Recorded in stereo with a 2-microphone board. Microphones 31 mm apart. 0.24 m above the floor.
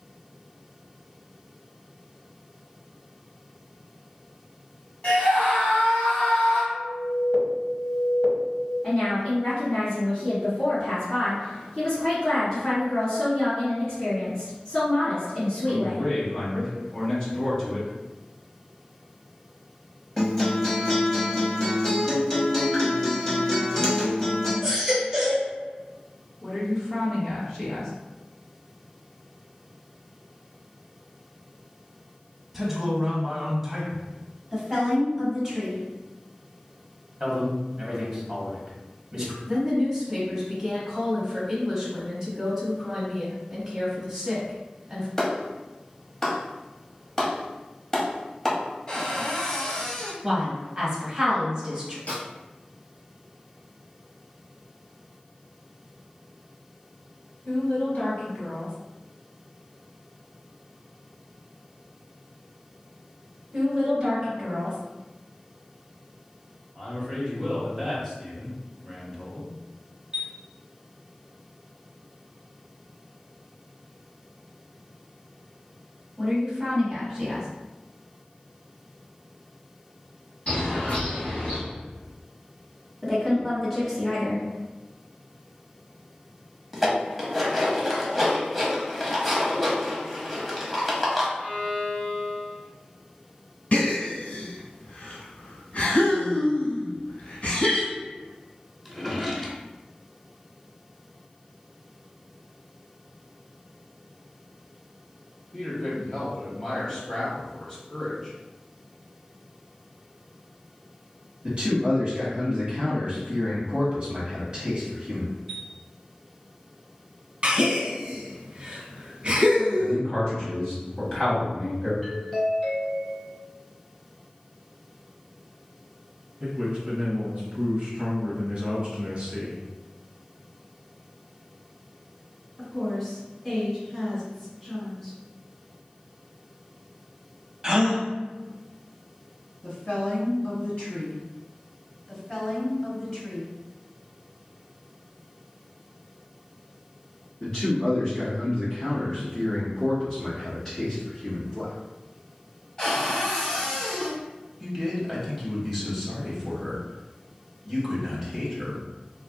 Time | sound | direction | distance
5.0 | a scream | 40° left (ahead or behind) | 1.6 m
6.7 | an alarm | 30° right (ahead or behind) | 1.1 m
8.8 | a woman speaking | 20° left (ahead or behind) | 1.9 m
15.7 | a man speaking | 30° left (ahead or behind) | 1.9 m
20.2 | a guitar | 20° left (ahead or behind) | 1.1 m
24.6 | a baby crying | 10° right (ahead or behind) | 1.1 m
26.4 | a woman speaking | 15° left (ahead or behind) | 1.8 m
32.5 | a man speaking | 5° right (ahead or behind) | 1.5 m
34.5 | a woman speaking | 10° right (ahead or behind) | 1.2 m
37.2 | a man speaking | 25° right (ahead or behind) | 1.2 m
39.4 | a woman speaking | 20° right (ahead or behind) | 1.1 m
45.2 | a clap | 15° left (ahead or behind) | 0.7 m
48.9 | a cupboard door | 25° left (ahead or behind) | 0.6 m
50.2 | a woman speaking | 25° right (ahead or behind) | 1.1 m
52.1 | a snare drum | 55° left (ahead or behind) | 0.9 m
57.5 | a woman speaking | 45° left (ahead or behind) | 1.6 m
63.5 | a woman speaking | 20° right (ahead or behind) | 1.1 m
66.8 | a man speaking | 15° left (ahead or behind) | 1.1 m
70.1 | a chime | 40° right (ahead or behind) | 0.7 m
76.2 | a woman speaking | 15° right (ahead or behind) | 1.4 m
80.5 | a bird | 40° left (ahead or behind) | 1.8 m
83.0 | a woman speaking | 5° left (ahead or behind) | 1.4 m
86.7 | dishes clattering | centre (ahead or behind) | 0.7 m
91.4 | a violin | 40° left (ahead or behind) | 1.0 m
93.7 | a gasp | 50° left (ahead or behind) | 0.9 m
98.8 | a drawer | centre (ahead or behind) | 0.6 m
105.5 | a man speaking | 20° left (ahead or behind) | 1.1 m
111.4 | a man speaking | 35° right (ahead or behind) | 1.5 m
115.5 | a chime | 5° right (ahead or behind) | 1.9 m
117.4 | a gasp | 35° right (ahead or behind) | 0.8 m
119.8 | a man speaking | 25° left (ahead or behind) | 1.6 m
122.0 | a doorbell | 20° left (ahead or behind) | 1.4 m
126.4 | a man speaking | 35° right (ahead or behind) | 1.1 m
132.6 | a woman speaking | 10° left (ahead or behind) | 1.7 m
137.6 | a gasp | 15° right (ahead or behind) | 0.6 m
139.6 | a woman speaking | 45° left (ahead or behind) | 1.6 m
142.1 | a woman speaking | 20° left (ahead or behind) | 1.3 m
147.4 | a man speaking | 25° left (ahead or behind) | 1.7 m
152.8 | a cupboard door | 20° left (ahead or behind) | 1.0 m
154.6 | a man speaking | 5° left (ahead or behind) | 1.0 m